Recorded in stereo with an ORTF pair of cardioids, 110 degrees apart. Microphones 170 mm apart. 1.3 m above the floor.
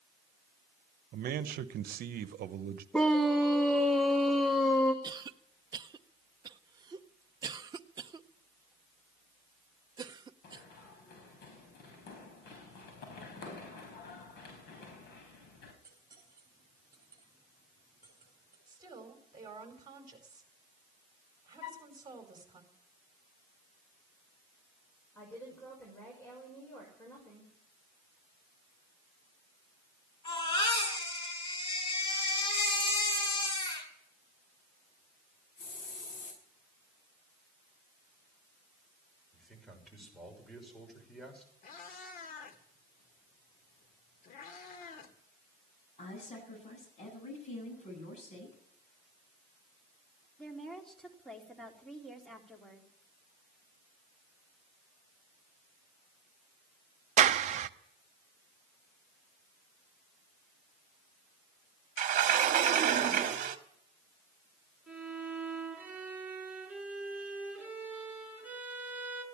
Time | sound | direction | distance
1.1 | a man speaking | 60° right | 1.1 m
2.9 | a scream | straight ahead | 1.5 m
5.0 | a cough | 25° right | 0.7 m
10.4 | running footsteps | 70° left | 5.5 m
15.8 | cutlery clinking | 20° right | 7.5 m
18.7 | a woman speaking | 20° right | 5 m
21.6 | a flute | 70° left | 1.1 m
25.1 | a woman speaking | 10° left | 6 m
30.2 | a baby crying | 35° left | 6 m
35.6 | a hiss | 50° left | 7 m
39.3 | a man speaking | straight ahead | 6 m
41.6 | a cat meowing | 60° left | 1.9 m
46.0 | a woman speaking | 40° left | 9.5 m
50.4 | a woman speaking | 5° left | 3.5 m
57.2 | a clap | 45° right | 0.7 m
62.0 | a sliding door | 50° right | 1.6 m
64.9 | a violin | 10° right | 5 m